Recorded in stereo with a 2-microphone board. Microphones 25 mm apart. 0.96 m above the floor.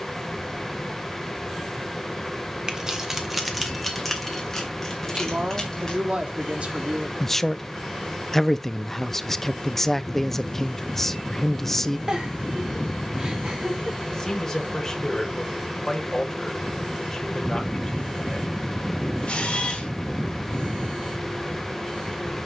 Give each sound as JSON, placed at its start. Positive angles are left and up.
{"t": 2.7, "sound": "keys jangling", "side_deg": -30, "distance_m": 1.4}
{"t": 5.0, "sound": "a woman speaking", "side_deg": -55, "distance_m": 1.8}
{"t": 7.2, "sound": "a man speaking", "side_deg": 15, "distance_m": 0.6}
{"t": 12.1, "sound": "a giggle", "side_deg": -30, "distance_m": 1.9}
{"t": 14.1, "sound": "a man speaking", "side_deg": 15, "distance_m": 3.0}
{"t": 19.2, "sound": "a camera shutter", "side_deg": 40, "distance_m": 3.0}